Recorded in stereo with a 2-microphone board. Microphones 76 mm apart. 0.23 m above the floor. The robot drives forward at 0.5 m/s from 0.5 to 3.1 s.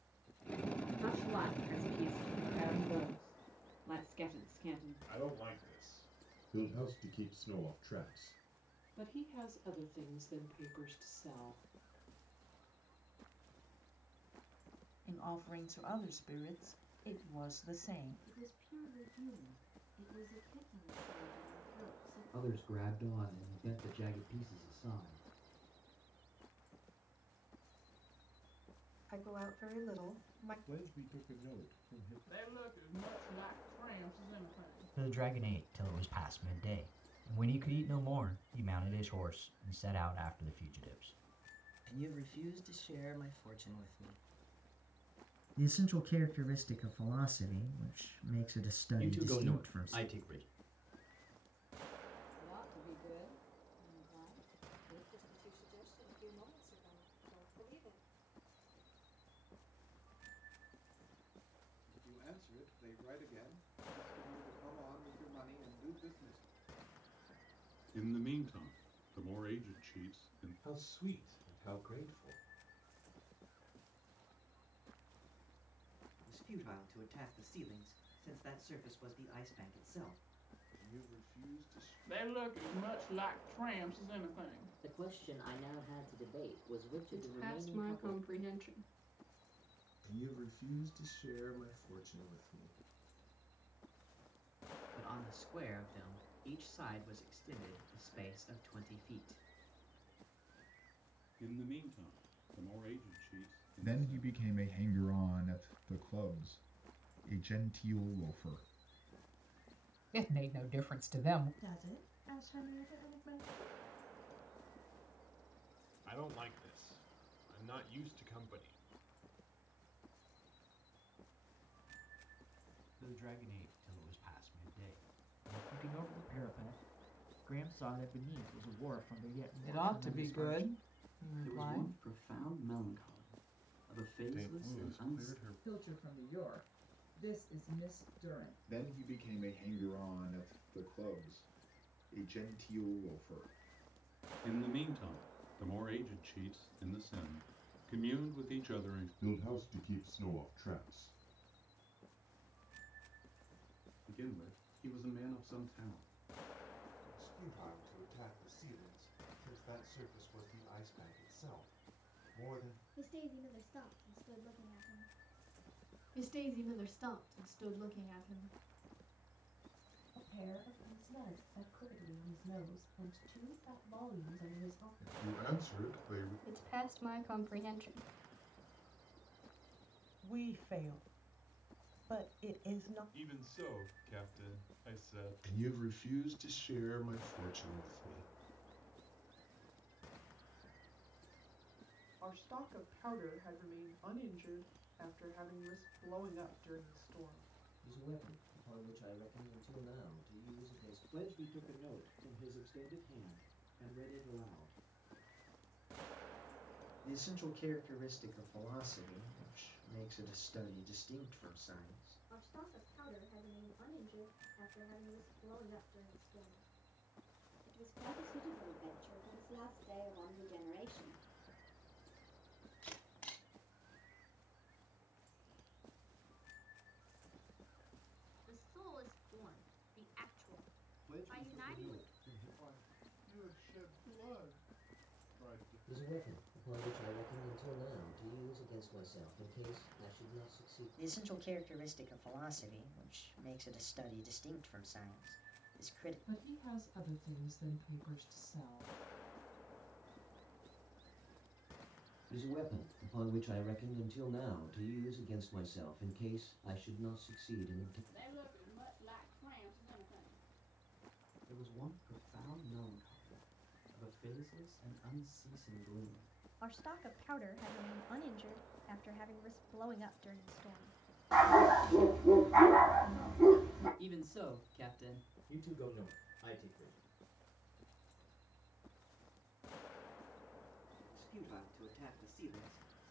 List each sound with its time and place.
1.0 s a woman speaking: 35° right (ahead or behind), 3 m; by 5.0 s 25° right (ahead or behind), 4 m
5.1 s a man speaking: 30° left (ahead or behind), 4 m
6.5 s a man speaking: 70° left (ahead or behind), 3.5 m
9.0 s a woman speaking: 15° left (ahead or behind), 5 m
15.1 s a woman speaking: 35° left (ahead or behind), 1.2 m
18.3 s a woman speaking: 25° right (ahead or behind), 3 m
22.3 s a man speaking: 10° left (ahead or behind), 3 m
29.1 s a woman speaking: 5° left (ahead or behind), 1.4 m
30.7 s a man speaking: 35° left (ahead or behind), 1.7 m
32.3 s a woman speaking: 45° left (ahead or behind), 3.5 m
35.0 s a man speaking: 35° right (ahead or behind), 1.2 m
41.9 s a man speaking: 15° left (ahead or behind), 1.1 m
45.6 s a man speaking: 25° right (ahead or behind), 1.4 m
49.0 s a man speaking: 15° right (ahead or behind), 2 m
52.4 s a woman speaking: 25° left (ahead or behind), 5.5 m
55.1 s a woman speaking: 30° left (ahead or behind), 6 m
61.9 s a man speaking: 5° left (ahead or behind), 3.5 m
67.9 s a man speaking: centre (ahead or behind), 2.0 m
70.6 s a man speaking: 40° left (ahead or behind), 3.5 m
76.2 s a man speaking: centre (ahead or behind), 3.5 m
80.7 s a man speaking: 5° left (ahead or behind), 4 m
82.1 s a woman speaking: 5° left (ahead or behind), 2 m
84.8 s a man speaking: 15° left (ahead or behind), 6 m
87.1 s a woman speaking: centre (ahead or behind), 3.5 m
90.0 s a man speaking: 55° left (ahead or behind), 2.5 m
95.0 s a man speaking: 5° left (ahead or behind), 2.5 m
101.4 s a man speaking: 25° right (ahead or behind), 3.5 m
103.8 s a man speaking: 20° right (ahead or behind), 1.4 m
110.1 s a woman speaking: 30° right (ahead or behind), 1.1 m
111.6 s a woman speaking: 45° left (ahead or behind), 2 m
116.1 s a man speaking: 15° right (ahead or behind), 1.1 m
123.0 s a man speaking: 30° right (ahead or behind), 1.8 m
125.7 s a man speaking: 25° left (ahead or behind), 1.1 m
129.6 s a woman speaking: 30° left (ahead or behind), 1.2 m
131.4 s a man speaking: 15° left (ahead or behind), 2.5 m
134.3 s a man speaking: 5° right (ahead or behind), 0.9 m
135.7 s a woman speaking: 60° left (ahead or behind), 2.5 m
138.7 s a man speaking: 15° left (ahead or behind), 4 m
144.4 s a man speaking: 15° right (ahead or behind), 1.2 m
149.2 s a man speaking: 45° left (ahead or behind), 1.8 m
154.1 s a man speaking: 15° left (ahead or behind), 2.5 m
157.1 s a man speaking: 55° left (ahead or behind), 4.5 m
163.0 s a woman speaking: 10° left (ahead or behind), 4.5 m
166.2 s a woman speaking: 5° right (ahead or behind), 3 m
170.2 s a woman speaking: 60° left (ahead or behind), 4.5 m
175.0 s a man speaking: 35° left (ahead or behind), 3 m
176.4 s a woman speaking: 25° right (ahead or behind), 1.5 m
180.2 s a woman speaking: 30° right (ahead or behind), 1.1 m
183.1 s a man speaking: 10° left (ahead or behind), 1.5 m
185.4 s a man speaking: 5° left (ahead or behind), 2 m
192.2 s a woman speaking: 25° right (ahead or behind), 1.4 m
197.8 s a man speaking: 55° left (ahead or behind), 3.5 m
201.1 s a man speaking: 10° left (ahead or behind), 3 m
207.0 s a man speaking: 20° left (ahead or behind), 3.5 m
212.3 s a woman speaking: 40° left (ahead or behind), 3 m
217.7 s a woman speaking: 25° right (ahead or behind), 5 m
222.8 s a camera shutter: 15° left (ahead or behind), 1.5 m
228.5 s a woman speaking: 15° right (ahead or behind), 1.0 m
231.1 s a man speaking: 25° right (ahead or behind), 2.5 m
232.6 s a man speaking: 20° left (ahead or behind), 6 m
235.9 s a man speaking: 70° left (ahead or behind), 4.5 m
241.0 s a man speaking: 5° right (ahead or behind), 1.1 m
246.3 s a woman speaking: 55° left (ahead or behind), 2.5 m
252.3 s a man speaking: 5° left (ahead or behind), 2 m
258.1 s a woman speaking: 30° left (ahead or behind), 5.5 m
261.5 s a man speaking: 10° right (ahead or behind), 3.5 m
266.6 s a woman speaking: 10° left (ahead or behind), 1.0 m
271.3 s a dog barking: centre (ahead or behind), 3 m
274.0 s a man speaking: 5° right (ahead or behind), 1.9 m
275.5 s a man speaking: 40° left (ahead or behind), 3.5 m
281.0 s a man speaking: 20° left (ahead or behind), 5 m